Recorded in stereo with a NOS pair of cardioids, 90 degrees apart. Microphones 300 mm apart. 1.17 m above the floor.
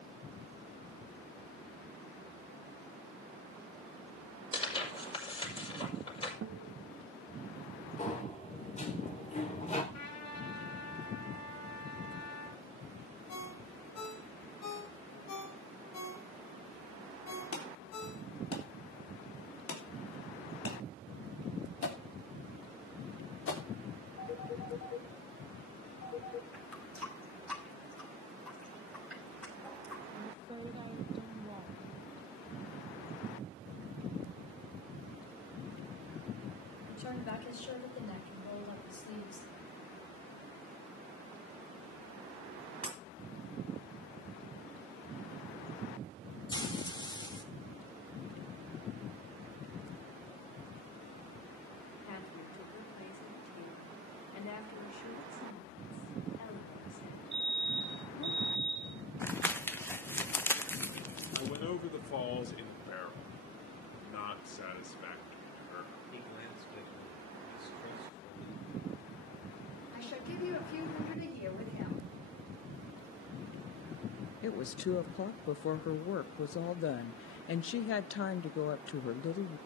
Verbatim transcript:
Turn back his shirt at the neck and roll up the sleeves. Catherine took her place at the table, and after a short silence, Eleanor said, I went over the falls in a barrel. Not satisfactory. He glanced at her distrustfully. I shall give you a few hundred a year with him. It was two o'clock before her work was all done, and she had time to go up to her little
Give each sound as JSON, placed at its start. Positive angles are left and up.
{"t": 4.5, "sound": "tearing paper", "azimuth_deg": 20, "distance_m": 6.5}
{"t": 6.4, "sound": "a guitar", "azimuth_deg": -55, "distance_m": 0.8}
{"t": 8.0, "sound": "a sliding door", "azimuth_deg": 25, "distance_m": 3.5}
{"t": 9.9, "sound": "a trumpet", "azimuth_deg": 70, "distance_m": 8.5}
{"t": 13.3, "sound": "a ringtone", "azimuth_deg": 65, "distance_m": 4.0}
{"t": 17.5, "sound": "an alarm", "azimuth_deg": 50, "distance_m": 4.0}
{"t": 24.2, "sound": "a phone ringing", "azimuth_deg": 65, "distance_m": 8.0}
{"t": 26.5, "sound": "a running tap", "azimuth_deg": 5, "distance_m": 5.5}
{"t": 30.1, "sound": "a woman speaking", "azimuth_deg": -15, "distance_m": 1.5}
{"t": 36.9, "sound": "a woman speaking", "azimuth_deg": 50, "distance_m": 7.0}
{"t": 42.8, "sound": "breaking glass", "azimuth_deg": -20, "distance_m": 3.0}
{"t": 46.5, "sound": "frying", "azimuth_deg": 15, "distance_m": 2.5}
{"t": 52.0, "sound": "a woman speaking", "azimuth_deg": 65, "distance_m": 3.0}
{"t": 57.3, "sound": "a fire alarm", "azimuth_deg": -20, "distance_m": 3.5}
{"t": 59.2, "sound": "crumpling", "azimuth_deg": 10, "distance_m": 0.8}
{"t": 61.4, "sound": "a man speaking", "azimuth_deg": 65, "distance_m": 1.6}
{"t": 66.1, "sound": "a man speaking", "azimuth_deg": 35, "distance_m": 4.0}
{"t": 69.9, "sound": "a woman speaking", "azimuth_deg": 65, "distance_m": 8.0}
{"t": 74.4, "sound": "a woman speaking", "azimuth_deg": 50, "distance_m": 0.8}